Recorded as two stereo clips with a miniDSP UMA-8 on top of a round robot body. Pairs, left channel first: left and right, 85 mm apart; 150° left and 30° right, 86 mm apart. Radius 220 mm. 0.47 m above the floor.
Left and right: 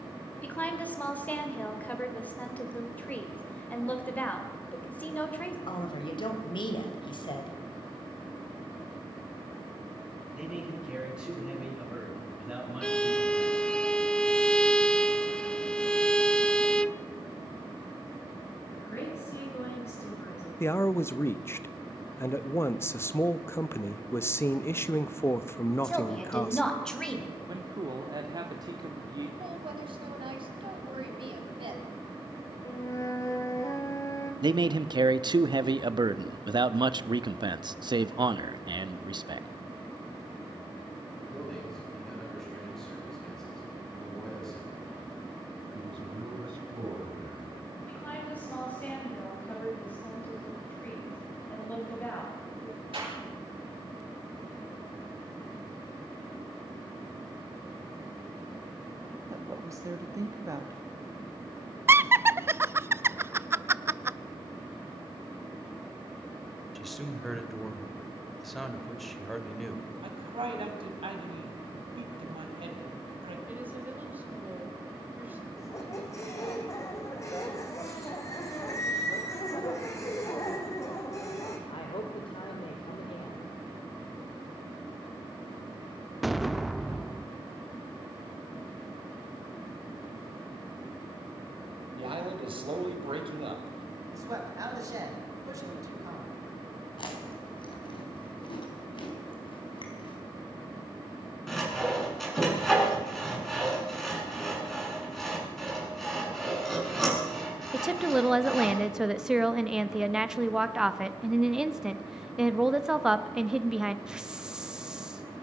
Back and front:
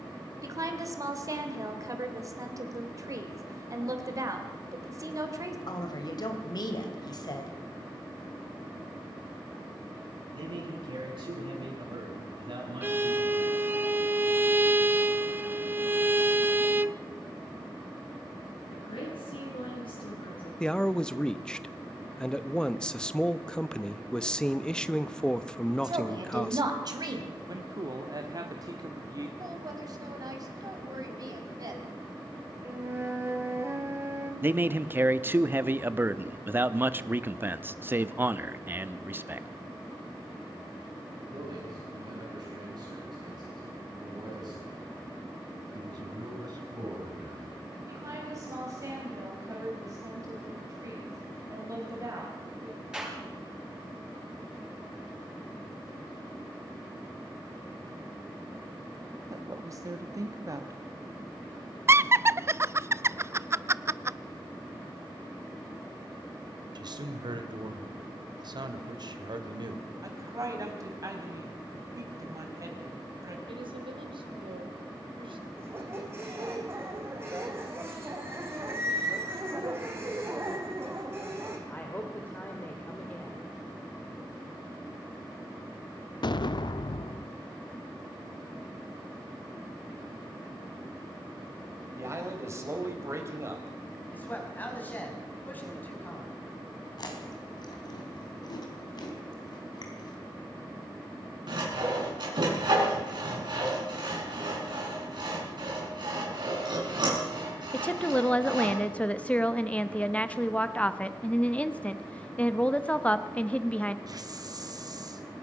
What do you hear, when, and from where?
0.4 s a woman speaking: 20° left, 3 m
5.7 s a woman speaking: 115° left, 3 m
10.3 s a man speaking: 10° right, 9 m
12.8 s a violin: 15° left, 0.9 m
18.7 s a woman speaking: 150° left, 8 m
20.6 s a man speaking: 80° left, 1.1 m
25.8 s a woman speaking: 10° left, 4 m
27.5 s a man speaking: 60° right, 1.8 m
29.4 s a woman speaking: 70° right, 4.5 m
32.6 s a flute: 35° left, 2 m
34.4 s a man speaking: 90° right, 1.1 m
41.2 s a man speaking: 5° left, 5 m
45.7 s a man speaking: 65° right, 7 m
47.9 s a woman speaking: 20° left, 4.5 m
52.9 s a clap: 110° right, 8.5 m
59.3 s a woman speaking: 55° right, 1.5 m
61.9 s laughter: 55° right, 0.7 m
66.8 s a man speaking: straight ahead, 2 m
70.0 s a woman speaking: 80° right, 4.5 m
73.5 s a woman speaking: 20° right, 4 m
75.6 s a squeak: 35° left, 2.5 m
81.7 s a man speaking: 85° left, 2 m
86.2 s an explosion: straight behind, 0.6 m
92.0 s a man speaking: 85° right, 4 m
94.1 s a man speaking: 140° right, 4.5 m
97.0 s chewing: 115° left, 3.5 m
101.5 s sawing: 5° left, 7.5 m
107.7 s a woman speaking: 160° right, 1.3 m
114.1 s a hiss: 10° right, 2.0 m